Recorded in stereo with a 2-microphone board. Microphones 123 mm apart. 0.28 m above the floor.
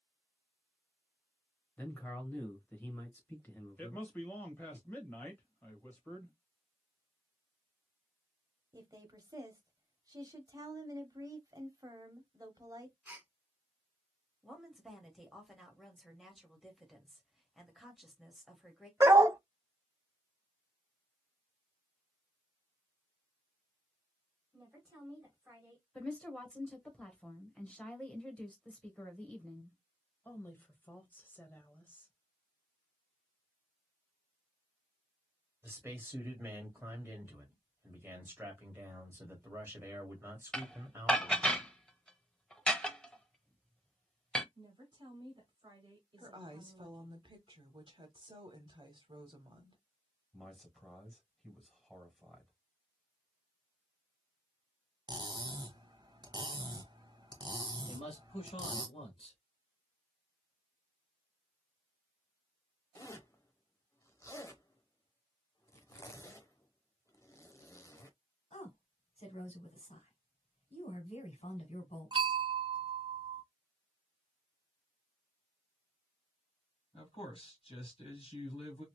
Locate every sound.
1.8 s a man speaking: 15° left (ahead or behind), 1.1 m
3.8 s a man speaking: 15° left (ahead or behind), 1.3 m
8.7 s a woman speaking: 30° right (ahead or behind), 1.1 m
13.1 s a gasp: 10° right (ahead or behind), 0.9 m
14.4 s a woman speaking: centre (ahead or behind), 1.2 m
19.0 s a dog barking: 20° right (ahead or behind), 0.6 m
24.5 s a woman speaking: 5° right (ahead or behind), 1.7 m
25.9 s a woman speaking: 10° left (ahead or behind), 0.9 m
30.2 s a woman speaking: 15° left (ahead or behind), 1.0 m
35.6 s a man speaking: 20° right (ahead or behind), 1.3 m
40.5 s dishes clattering: 10° left (ahead or behind), 0.6 m
44.5 s a woman speaking: 35° right (ahead or behind), 1.5 m
46.2 s a woman speaking: 40° right (ahead or behind), 1.2 m
50.3 s a man speaking: 5° left (ahead or behind), 2 m
55.1 s cutlery clinking: 35° right (ahead or behind), 0.8 m
57.9 s a man speaking: 50° left (ahead or behind), 1.6 m
63.0 s a zipper: 25° left (ahead or behind), 0.7 m
68.5 s a woman speaking: 60° left (ahead or behind), 2.0 m
72.1 s a bell: 40° right (ahead or behind), 0.6 m
76.9 s a man speaking: 50° left (ahead or behind), 2 m